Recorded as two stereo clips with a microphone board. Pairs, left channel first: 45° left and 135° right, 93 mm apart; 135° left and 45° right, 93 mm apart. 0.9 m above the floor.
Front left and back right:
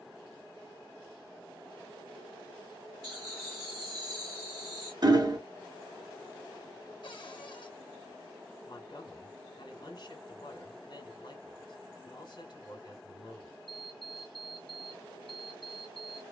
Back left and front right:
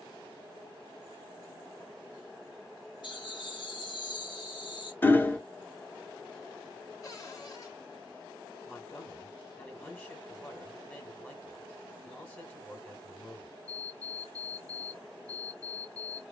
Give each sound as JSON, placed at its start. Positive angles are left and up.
{"t": 3.0, "sound": "laughter", "azimuth_deg": 130, "distance_m": 1.4}
{"t": 5.0, "sound": "hammering", "azimuth_deg": -160, "distance_m": 0.6}
{"t": 7.0, "sound": "a cupboard door", "azimuth_deg": 80, "distance_m": 1.3}
{"t": 8.7, "sound": "a man speaking", "azimuth_deg": 70, "distance_m": 1.5}
{"t": 13.7, "sound": "an alarm clock", "azimuth_deg": -150, "distance_m": 0.6}